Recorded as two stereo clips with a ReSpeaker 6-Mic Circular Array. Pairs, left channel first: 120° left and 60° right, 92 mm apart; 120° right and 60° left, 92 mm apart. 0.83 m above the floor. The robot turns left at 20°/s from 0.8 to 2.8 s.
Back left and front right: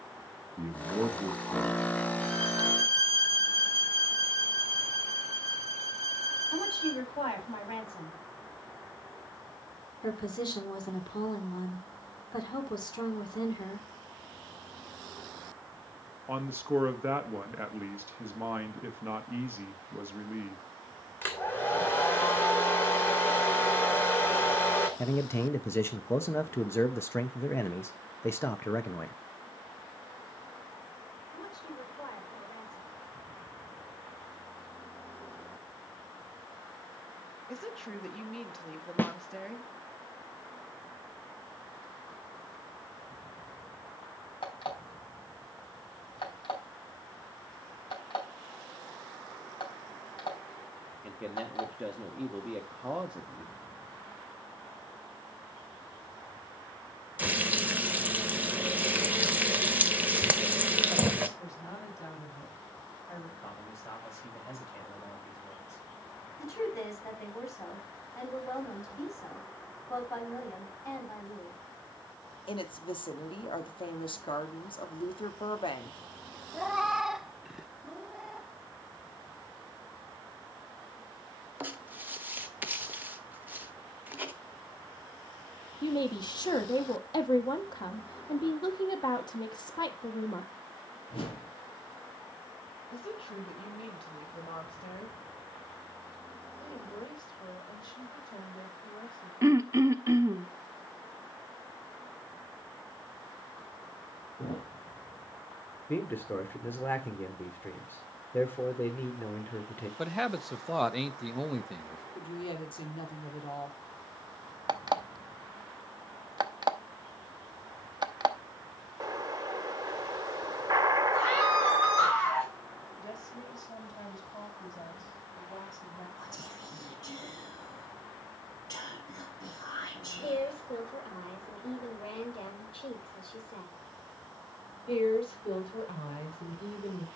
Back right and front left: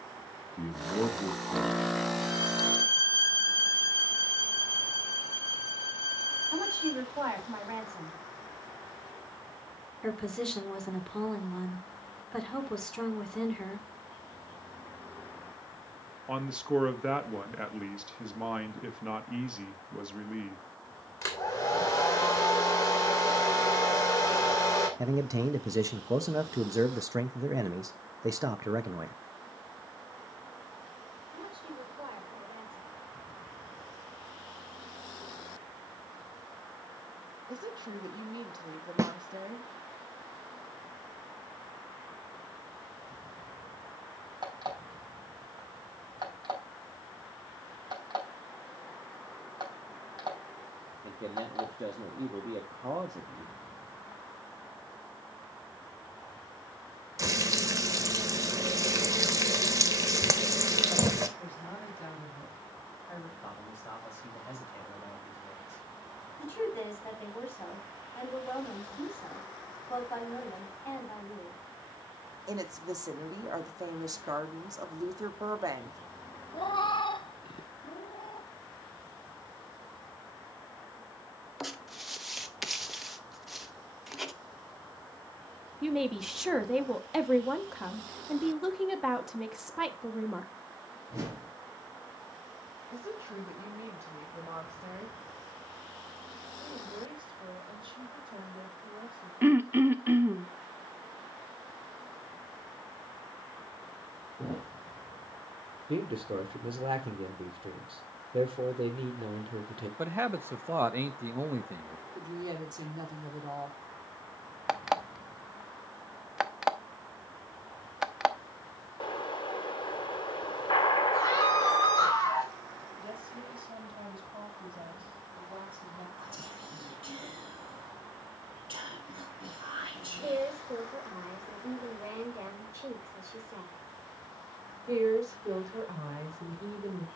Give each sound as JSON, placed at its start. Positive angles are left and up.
{"t": 0.6, "sound": "a man speaking", "azimuth_deg": -85, "distance_m": 1.1}
{"t": 2.2, "sound": "a violin", "azimuth_deg": -175, "distance_m": 5.5}
{"t": 6.5, "sound": "a woman speaking", "azimuth_deg": 120, "distance_m": 4.5}
{"t": 10.0, "sound": "a woman speaking", "azimuth_deg": 155, "distance_m": 1.9}
{"t": 16.3, "sound": "a man speaking", "azimuth_deg": -15, "distance_m": 1.2}
{"t": 21.2, "sound": "a hair dryer", "azimuth_deg": -175, "distance_m": 2.5}
{"t": 25.0, "sound": "a man speaking", "azimuth_deg": 75, "distance_m": 0.6}
{"t": 31.3, "sound": "a woman speaking", "azimuth_deg": 80, "distance_m": 2.5}
{"t": 37.5, "sound": "a woman speaking", "azimuth_deg": 35, "distance_m": 1.3}
{"t": 39.0, "sound": "a snare drum", "azimuth_deg": 70, "distance_m": 0.7}
{"t": 44.4, "sound": "an alarm clock", "azimuth_deg": 100, "distance_m": 3.5}
{"t": 51.0, "sound": "a man speaking", "azimuth_deg": 15, "distance_m": 1.0}
{"t": 57.2, "sound": "frying", "azimuth_deg": 10, "distance_m": 1.1}
{"t": 61.4, "sound": "a woman speaking", "azimuth_deg": 175, "distance_m": 4.5}
{"t": 63.4, "sound": "a man speaking", "azimuth_deg": 180, "distance_m": 5.5}
{"t": 66.4, "sound": "a woman speaking", "azimuth_deg": 175, "distance_m": 4.5}
{"t": 72.5, "sound": "a woman speaking", "azimuth_deg": 105, "distance_m": 1.4}
{"t": 76.5, "sound": "a cat meowing", "azimuth_deg": -145, "distance_m": 0.5}
{"t": 81.6, "sound": "writing", "azimuth_deg": -25, "distance_m": 1.0}
{"t": 85.8, "sound": "a woman speaking", "azimuth_deg": 145, "distance_m": 1.4}
{"t": 91.1, "sound": "a whoosh", "azimuth_deg": 115, "distance_m": 3.0}
{"t": 92.9, "sound": "a woman speaking", "azimuth_deg": 120, "distance_m": 4.0}
{"t": 96.6, "sound": "a woman speaking", "azimuth_deg": 85, "distance_m": 3.5}
{"t": 99.4, "sound": "throat clearing", "azimuth_deg": -5, "distance_m": 0.7}
{"t": 104.4, "sound": "a thud", "azimuth_deg": 150, "distance_m": 5.0}
{"t": 105.9, "sound": "a man speaking", "azimuth_deg": 55, "distance_m": 2.0}
{"t": 110.0, "sound": "a man speaking", "azimuth_deg": 25, "distance_m": 0.7}
{"t": 112.2, "sound": "a woman speaking", "azimuth_deg": 100, "distance_m": 2.0}
{"t": 114.7, "sound": "an alarm clock", "azimuth_deg": -25, "distance_m": 0.8}
{"t": 119.0, "sound": "an explosion", "azimuth_deg": -105, "distance_m": 0.9}
{"t": 121.1, "sound": "a scream", "azimuth_deg": -175, "distance_m": 5.0}
{"t": 123.0, "sound": "a woman speaking", "azimuth_deg": 75, "distance_m": 4.5}
{"t": 126.2, "sound": "whispering", "azimuth_deg": 75, "distance_m": 3.5}
{"t": 130.2, "sound": "a woman speaking", "azimuth_deg": 120, "distance_m": 4.5}
{"t": 134.9, "sound": "a woman speaking", "azimuth_deg": 110, "distance_m": 3.5}